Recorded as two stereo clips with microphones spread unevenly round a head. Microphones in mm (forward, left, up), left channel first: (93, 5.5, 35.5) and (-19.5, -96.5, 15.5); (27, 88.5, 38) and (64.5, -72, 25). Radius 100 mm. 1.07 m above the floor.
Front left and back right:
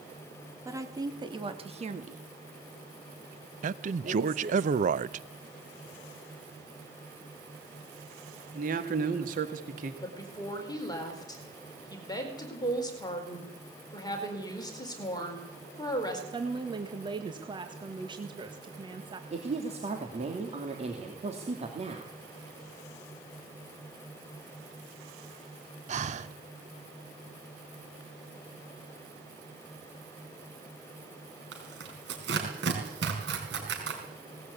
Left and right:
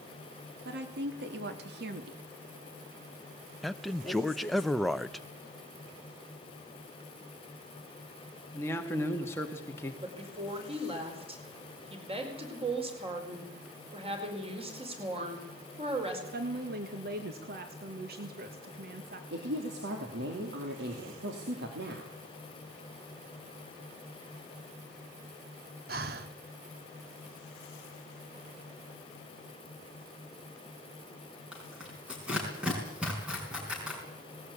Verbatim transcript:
But I think that you ought to hear me. Captain George Everard. In the afternoon, the service became... But before he left, he begged the bull's pardon for having used his horn for arresting. Suddenly, Lincoln laid his clasp on Lucian's wrist to command silence. If he has a spark of name, honor in him, he'll speak up now.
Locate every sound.
0.7 s a woman speaking: 70° right, 3 m; by 4.6 s 175° right, 3.5 m
3.6 s a man speaking: 165° right, 0.6 m
8.5 s a man speaking: straight behind, 1.8 m
10.0 s a woman speaking: 25° right, 4.5 m
16.3 s a woman speaking: 85° right, 1.6 m
19.3 s a woman speaking: 95° right, 2.5 m
25.9 s breathing: 105° right, 0.8 m
31.5 s tearing paper: 165° right, 4 m